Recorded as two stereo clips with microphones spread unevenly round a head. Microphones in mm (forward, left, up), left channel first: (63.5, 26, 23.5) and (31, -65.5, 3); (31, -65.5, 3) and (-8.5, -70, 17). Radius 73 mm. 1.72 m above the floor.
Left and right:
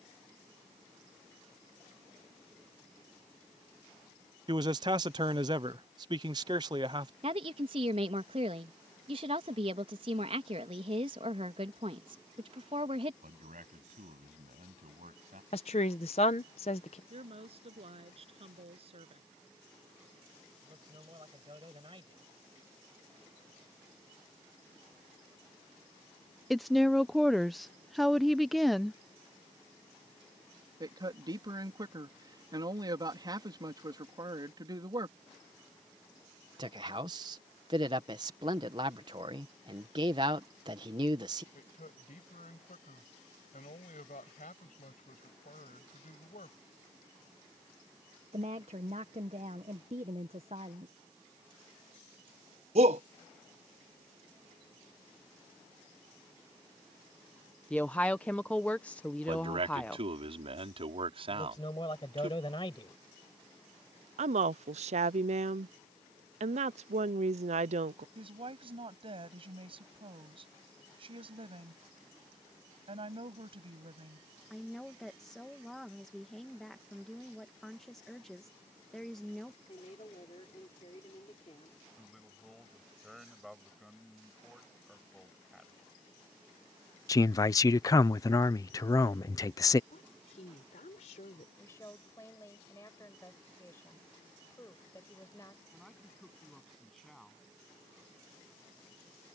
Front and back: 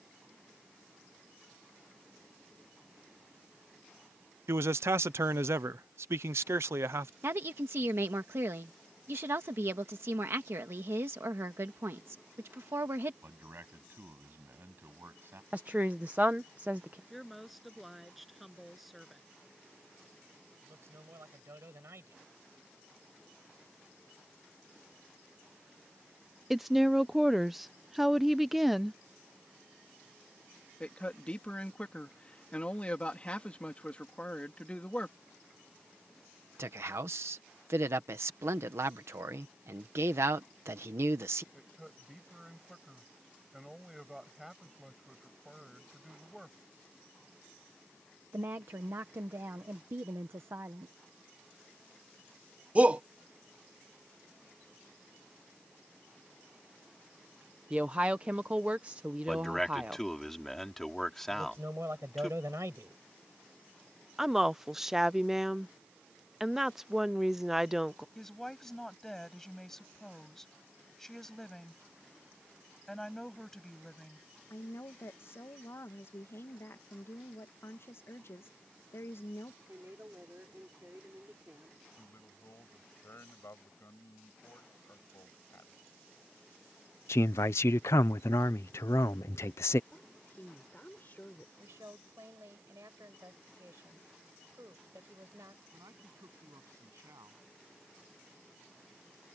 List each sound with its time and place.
4.5 s a man speaking: 170° right
7.2 s a woman speaking: 165° right
13.2 s a man speaking: 150° right
15.5 s a woman speaking: 115° left
17.1 s a woman speaking: 85° right
20.6 s a man speaking: 175° right
26.5 s a woman speaking: 140° left
30.8 s a man speaking: 60° right
36.6 s a man speaking: 170° right
41.5 s a man speaking: 100° left
48.3 s a woman speaking: 165° right
52.8 s a shout: 150° right
57.7 s a woman speaking: 140° left
59.3 s a man speaking: 80° right
61.3 s a man speaking: 130° left
64.2 s a woman speaking: 100° right
68.2 s a woman speaking: 75° right
74.5 s a woman speaking: 10° right
79.7 s a woman speaking: 125° left
82.0 s a man speaking: 15° right
87.1 s a man speaking: 45° left
89.9 s a woman speaking: 90° left
91.6 s a woman speaking: 140° left
95.7 s a man speaking: 160° left